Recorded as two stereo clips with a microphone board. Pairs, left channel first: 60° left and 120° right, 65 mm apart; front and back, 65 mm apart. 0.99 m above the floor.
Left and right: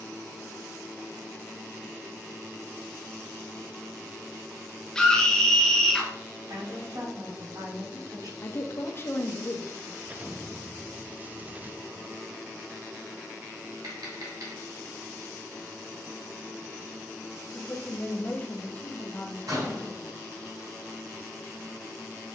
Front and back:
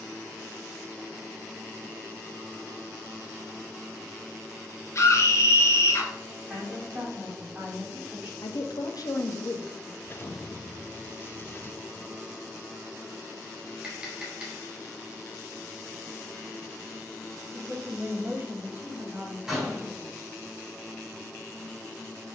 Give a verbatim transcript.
Conflicting information that seems to not be correlated.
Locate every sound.
5.0 s a scream: 15° right, 1.1 m
6.5 s a woman speaking: 110° right, 3.5 m
8.4 s a woman speaking: 15° left, 1.3 m
10.0 s an explosion: 55° right, 0.7 m
13.8 s tapping: 105° right, 2.5 m
17.5 s a woman speaking: 125° left, 1.6 m
19.5 s a door slam: 100° right, 3.5 m